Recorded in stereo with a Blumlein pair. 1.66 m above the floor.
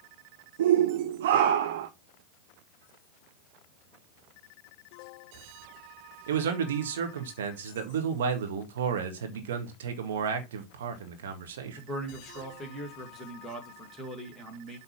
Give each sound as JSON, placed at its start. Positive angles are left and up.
{"t": 0.6, "sound": "a shout", "azimuth_deg": -60, "distance_m": 1.5}
{"t": 6.3, "sound": "a man speaking", "azimuth_deg": -60, "distance_m": 2.5}
{"t": 11.8, "sound": "a man speaking", "azimuth_deg": 5, "distance_m": 2.5}